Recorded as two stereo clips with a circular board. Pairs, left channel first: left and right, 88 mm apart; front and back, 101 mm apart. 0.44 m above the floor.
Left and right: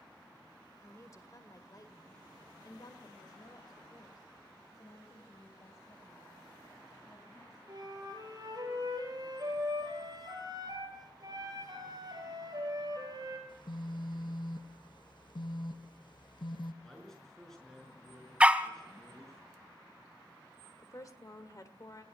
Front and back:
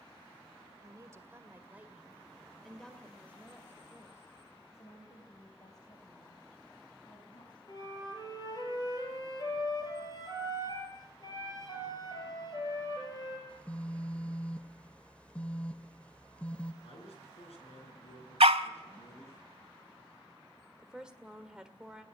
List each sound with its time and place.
0.8 s a woman speaking: 135° left, 2 m; by 7.6 s 35° left, 4 m
7.7 s a flute: 45° right, 4 m
13.5 s a phone buzzing: 75° left, 0.7 m
16.8 s a man speaking: 5° left, 5.5 m
18.4 s a dog barking: 165° right, 0.7 m
20.8 s a woman speaking: 100° left, 1.6 m